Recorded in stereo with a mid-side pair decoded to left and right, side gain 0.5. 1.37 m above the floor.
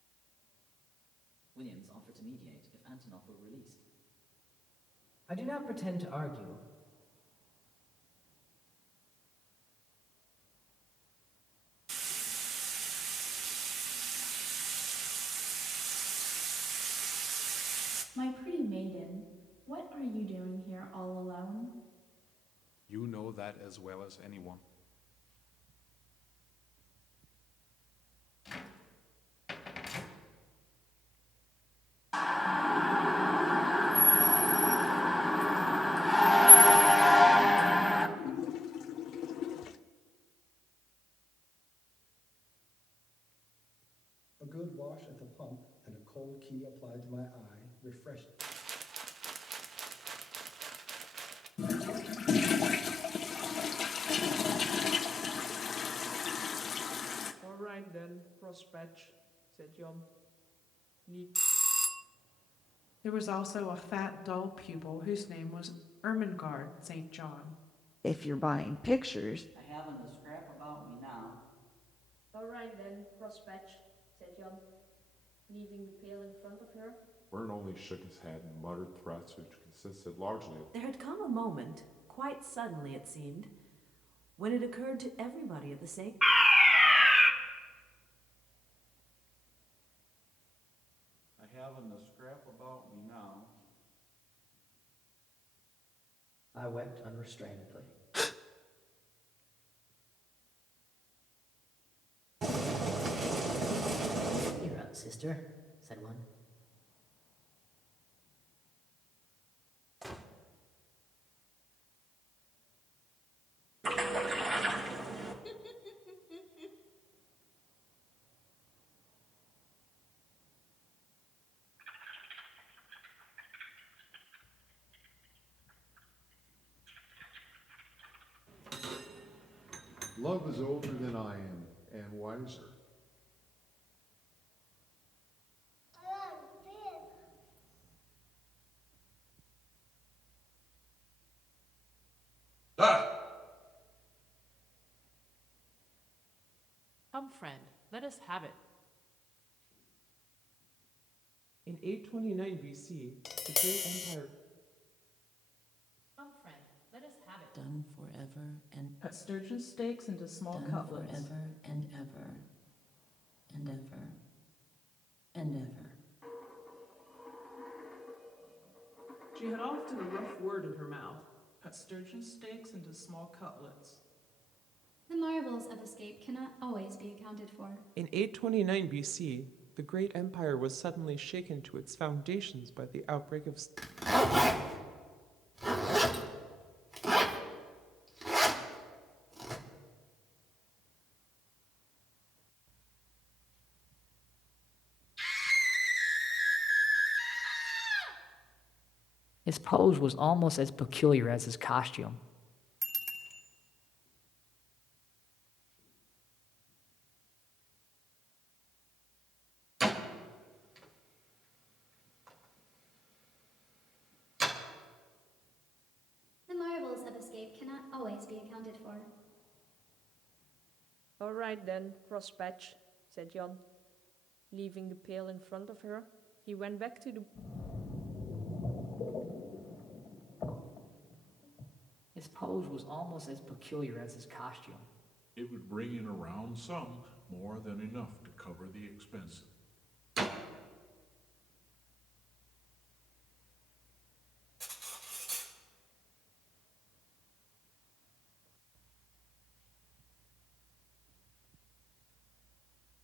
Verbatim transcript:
Williams offered to mediate if Antonov were released. I do not pretend to argue. My pretty maiden, what are you doing here all alone? You know that as well as anyone. A good wash at the pump and a cold key applied to my eye refreshed me. All right then, Crosspatch, said John. Neat. There was also a fat, dull pupil whose name was Ermengarde Saint John. If you're buying pictures... I haven't a scrap about me now. All right then, Crosspatch, said John, leaving the pail in front of her. Vern only shook his head and muttered threats which consisted largely of... There had come a moment, quite suddenly it seemed, when it occurred to everybody at the same... I haven't a scrap about me now. I wept unrestrainedly. You're out, sister, said one. Love is older than I am, and wiser. Ah! Come, friend, let us have it. In eight twenty-nine B C, the great empire... Come, friend, let us have it. Done forever and... Cut sturgeon steaks into small done cutlets. Forever and ever, and ever, and ever. She had often a rough word in her mouth. Cut sturgeon steaks into small cutlets. The marvels of escape cannot always be accounted for. In eight twenty-nine B C, the great empire was suddenly shaken to its foundations by the outbreak of... His pose was almost as peculiar as his costume. The marvels of escape cannot always be accounted for. All right then, Crosspatch, said John. Leaving the pail in front of her, he went back to the... His pose was almost as peculiar as his costume. It would bring in around some, more than enough to cover the expense.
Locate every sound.
1.6 s a man speaking: 50° right, 6 m
5.3 s a man speaking: straight ahead, 5 m
11.9 s frying: 60° right, 1.5 m
18.1 s a woman speaking: 70° right, 6 m
22.9 s a man speaking: 65° left, 0.8 m
28.4 s a cupboard door: 30° left, 2.5 m
32.1 s a siren: 10° left, 4.5 m
38.2 s a splash: 65° left, 0.7 m
44.4 s a man speaking: 25° left, 2.5 m
48.4 s a rattle: 45° right, 1.1 m
51.6 s a toilet flushing: 45° left, 1.2 m
57.4 s a woman speaking: 25° right, 1.8 m
61.4 s a bell: 5° right, 0.6 m
63.0 s a woman speaking: 65° left, 1.5 m
68.0 s a woman speaking: 15° left, 0.5 m
69.5 s a man speaking: 70° right, 8.5 m
72.3 s a woman speaking: 65° right, 6 m
77.3 s a man speaking: straight ahead, 1.3 m
80.7 s a woman speaking: 60° right, 1.5 m
86.2 s a fire alarm: 5° right, 2.5 m
91.4 s a man speaking: 55° right, 4 m
96.5 s a man speaking: 5° right, 3.5 m
98.1 s a gasp: 10° left, 0.6 m
102.4 s boiling: 40° right, 6 m
104.6 s a man speaking: 25° right, 4.5 m
110.0 s a gunshot: 15° right, 2 m
113.8 s a splash: 35° right, 5.5 m
115.4 s laughter: 10° left, 4 m
121.8 s keys jangling: 60° right, 6 m
128.5 s a bell: 35° right, 1.4 m
130.2 s a man speaking: 10° right, 1.5 m
135.9 s a child speaking: 40° right, 6.5 m
142.8 s a shout: 35° right, 5 m
147.1 s a woman speaking: 20° right, 1.0 m
151.7 s a woman speaking: 30° right, 1.2 m
153.2 s tapping: 40° left, 0.5 m
156.2 s a woman speaking: 45° right, 6.5 m
157.5 s a woman speaking: 20° right, 1.1 m
159.0 s a woman speaking: 40° left, 1.4 m
160.5 s a woman speaking: 20° left, 3 m
166.2 s a dropped coin: 5° left, 3 m
169.3 s a woman speaking: 20° left, 2.5 m
171.6 s a woman speaking: 25° right, 3.5 m
175.1 s a woman speaking: 30° right, 2.5 m
178.0 s a woman speaking: 65° right, 0.6 m
183.8 s a zipper: 20° right, 2.5 m
195.2 s a scream: 10° right, 4 m
199.5 s a man speaking: 50° left, 0.5 m
202.8 s a bicycle bell: straight ahead, 5.5 m
209.8 s a door slam: 40° right, 4 m
216.5 s a woman speaking: 35° right, 5.5 m
221.2 s a woman speaking: 60° right, 0.6 m
227.3 s a splash: 50° left, 2 m
232.2 s a man speaking: 25° right, 2.5 m
235.4 s a man speaking: 15° right, 2 m
240.2 s a door slam: 50° right, 3 m
244.6 s cutlery clinking: 35° right, 4 m